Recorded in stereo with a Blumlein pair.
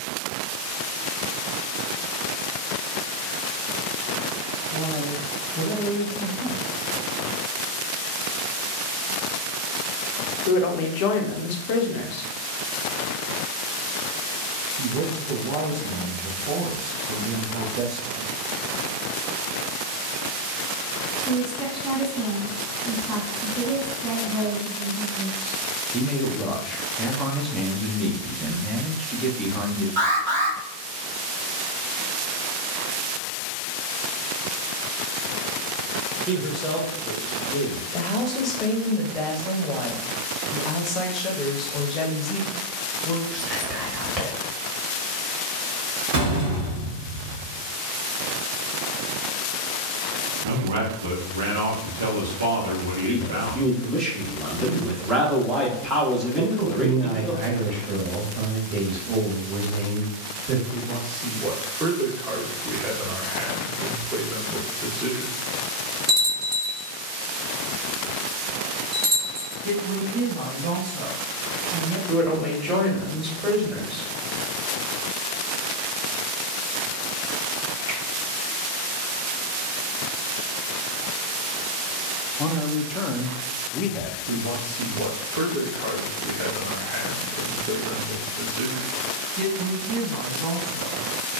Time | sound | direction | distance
4.7 | a man speaking | 5° left | 1.1 m
10.5 | a woman speaking | 50° left | 0.6 m
14.8 | a man speaking | 50° right | 0.6 m
21.2 | a woman speaking | 10° right | 1.6 m
25.9 | a man speaking | 10° right | 0.7 m
30.0 | an alarm | 55° right | 1.3 m
36.3 | a man speaking | 5° left | 0.9 m
37.9 | a woman speaking | 30° left | 0.9 m
43.3 | whispering | 10° right | 1.5 m
46.1 | a door slam | 55° right | 1.2 m
50.4 | a man speaking | 65° right | 1.0 m
53.0 | a man speaking | 20° right | 1.0 m
56.4 | a man speaking | 40° right | 1.3 m
60.7 | a man speaking | 25° right | 1.2 m
66.1 | a bell | 25° right | 1.4 m
69.6 | a woman speaking | 50° right | 1.4 m
72.1 | a woman speaking | 10° right | 1.4 m
77.9 | a finger snap | 60° right | 1.4 m
82.4 | a man speaking | 25° left | 0.5 m
84.3 | a man speaking | 50° right | 0.9 m
89.4 | a woman speaking | 10° right | 1.6 m